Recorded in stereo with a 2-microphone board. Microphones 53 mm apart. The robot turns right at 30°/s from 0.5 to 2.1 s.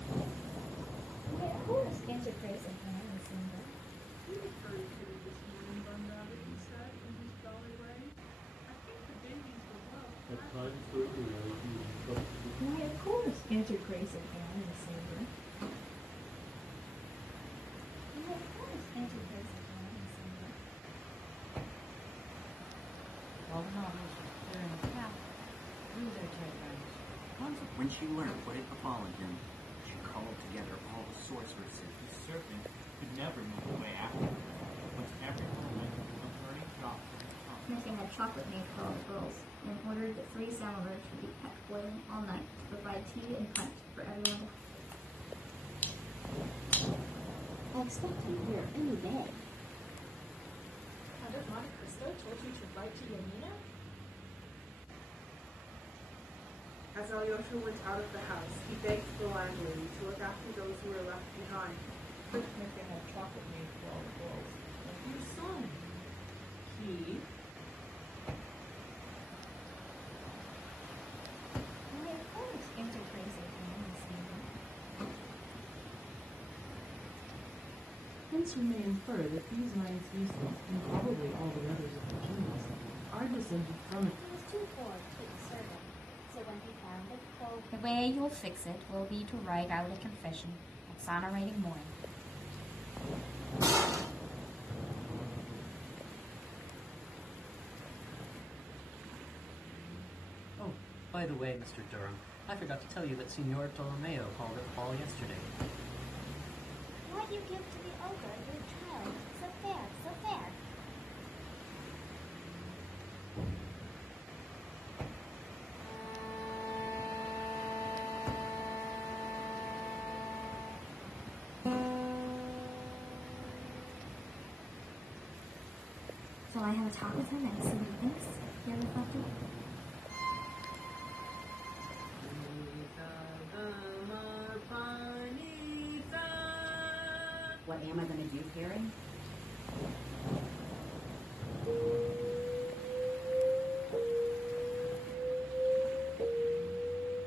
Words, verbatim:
Yeah, who is cancer crazy? He referred to this morning on Robbie, he said, in his jolly way. I think the babies were well. At times, certainly, I would use substitute. Why, of course, cancer crazy Anne and Sandra. Why, of course, cancer crazy Anne and Sandra. Well, no, they're in a cap. Through their typewriters. When she learned what had befallen him, she called together all the sorceresses. The serpent could never move away afterwards, but every moment a burning drop from his tongue. Nothing had chocolate made for all the girls, and ordered that three samovars should be kept boiling all night to provide tea and punch for everyone. I expect you here any day. Hadn't Monte Cristo told you to write to Yanina? As Alyosha went out of the house, he begged the landlady to look after those who were left behind. But Mister had chocolate made for all the girls. Like your son. He? Why, of course, cancer crazy Anne and Sandra. Hence we may infer that these nine species, and probably all the others of the genus, are descended from it. He was too poor to take a servant. So when he found it, quote, the way you'll fix it will be to write out a confession exonerating mourning. Oh, by the way, Mister Durham, I forgot to tell you that Signor Tolomeo called at the ball yesterday. What you give to the ogre, your child, so fair, so fair. So I have a talk with him and see what he thinks. Here, reflected. What am I going to do, Perry?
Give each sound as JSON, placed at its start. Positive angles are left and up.
{"t": 1.3, "sound": "a woman speaking", "side_deg": 40, "distance_m": 4.0}
{"t": 4.3, "sound": "a woman speaking", "side_deg": 30, "distance_m": 3.0}
{"t": 10.3, "sound": "a man speaking", "side_deg": -50, "distance_m": 2.5}
{"t": 12.6, "sound": "a woman speaking", "side_deg": 15, "distance_m": 1.8}
{"t": 18.1, "sound": "a woman speaking", "side_deg": -65, "distance_m": 4.5}
{"t": 23.5, "sound": "a man speaking", "side_deg": 10, "distance_m": 1.1}
{"t": 27.8, "sound": "a man speaking", "side_deg": -40, "distance_m": 1.3}
{"t": 32.0, "sound": "a man speaking", "side_deg": -45, "distance_m": 1.7}
{"t": 37.7, "sound": "a woman speaking", "side_deg": -30, "distance_m": 2.5}
{"t": 43.5, "sound": "a finger snap", "side_deg": 35, "distance_m": 1.1}
{"t": 47.7, "sound": "a woman speaking", "side_deg": -70, "distance_m": 4.0}
{"t": 51.2, "sound": "a woman speaking", "side_deg": 30, "distance_m": 6.0}
{"t": 57.0, "sound": "a woman speaking", "side_deg": -45, "distance_m": 2.5}
{"t": 62.6, "sound": "a woman speaking", "side_deg": -40, "distance_m": 4.5}
{"t": 65.0, "sound": "a woman speaking", "side_deg": 30, "distance_m": 2.0}
{"t": 71.9, "sound": "a woman speaking", "side_deg": 10, "distance_m": 1.5}
{"t": 78.3, "sound": "a woman speaking", "side_deg": -30, "distance_m": 1.4}
{"t": 84.2, "sound": "a woman speaking", "side_deg": 50, "distance_m": 5.5}
{"t": 87.7, "sound": "a woman speaking", "side_deg": 15, "distance_m": 1.1}
{"t": 93.6, "sound": "a gunshot", "side_deg": -75, "distance_m": 4.5}
{"t": 100.6, "sound": "a man speaking", "side_deg": 20, "distance_m": 1.0}
{"t": 107.1, "sound": "a woman speaking", "side_deg": -15, "distance_m": 1.3}
{"t": 113.4, "sound": "an explosion", "side_deg": -40, "distance_m": 2.5}
{"t": 115.8, "sound": "a violin", "side_deg": 30, "distance_m": 4.5}
{"t": 121.7, "sound": "a guitar", "side_deg": -45, "distance_m": 0.8}
{"t": 126.5, "sound": "a woman speaking", "side_deg": -50, "distance_m": 1.8}
{"t": 130.1, "sound": "a violin", "side_deg": 35, "distance_m": 3.5}
{"t": 132.2, "sound": "singing", "side_deg": -50, "distance_m": 4.0}
{"t": 137.7, "sound": "a woman speaking", "side_deg": -65, "distance_m": 3.0}
{"t": 141.7, "sound": "an alarm", "side_deg": -65, "distance_m": 3.5}